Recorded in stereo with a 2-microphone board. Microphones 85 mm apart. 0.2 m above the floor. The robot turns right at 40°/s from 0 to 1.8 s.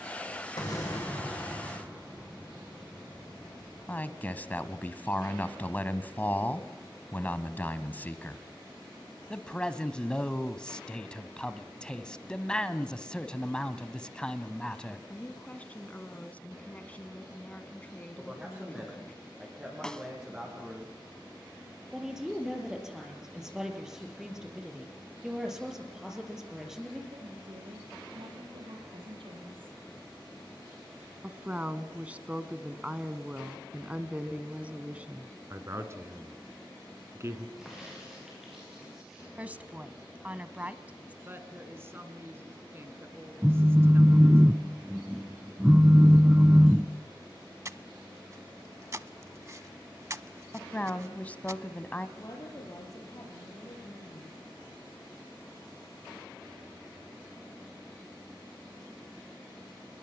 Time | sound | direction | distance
0.6 | an explosion | 135° left | 7.5 m
3.9 | a man speaking | 20° left (ahead or behind) | 1.1 m
9.3 | a man speaking | 10° left (ahead or behind) | 1.1 m
15.1 | a woman speaking | 20° left (ahead or behind) | 1.7 m
18.2 | a man speaking | 15° right (ahead or behind) | 8 m
19.8 | a snare drum | 10° left (ahead or behind) | 0.8 m
21.9 | a woman speaking | 5° right (ahead or behind) | 4.5 m
27.1 | a woman speaking | 80° right | 7 m
31.2 | a woman speaking | 15° right (ahead or behind) | 1.4 m
35.5 | a man speaking | 35° right (ahead or behind) | 2 m
37.6 | a crack | centre (ahead or behind) | 9.5 m
39.4 | a woman speaking | 15° right (ahead or behind) | 1.1 m
41.2 | a woman speaking | 30° right (ahead or behind) | 2.5 m
43.4 | a phone buzzing | 20° right (ahead or behind) | 0.8 m
47.6 | breathing | 35° right (ahead or behind) | 0.6 m
50.5 | a woman speaking | 20° left (ahead or behind) | 1.1 m
52.2 | a woman speaking | 40° left (ahead or behind) | 6.5 m